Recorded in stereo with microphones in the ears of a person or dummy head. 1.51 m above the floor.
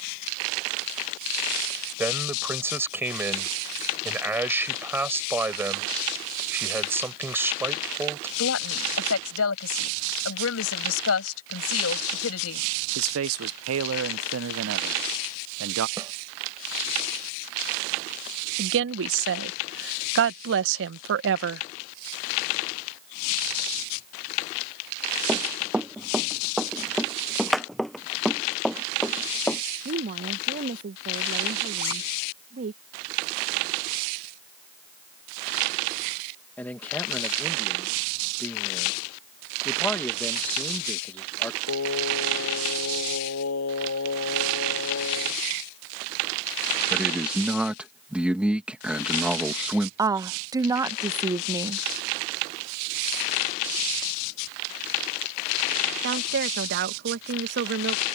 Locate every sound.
2.0 s a man speaking: 10° right (ahead or behind)
8.4 s a woman speaking: 85° left
12.9 s a man speaking: 80° right
16.0 s a snare drum: 20° right (ahead or behind)
18.6 s a woman speaking: 70° right (ahead or behind)
25.3 s running footsteps: 10° right (ahead or behind); by 29.6 s 5° left (ahead or behind)
29.9 s a woman speaking: 45° right (ahead or behind)
31.8 s a zipper: 80° left
36.6 s a man speaking: 5° left (ahead or behind)
41.7 s singing: 75° left (ahead or behind)
46.9 s a man speaking: 5° right (ahead or behind)
50.0 s a woman speaking: 20° right (ahead or behind)
56.0 s a woman speaking: 60° right (ahead or behind)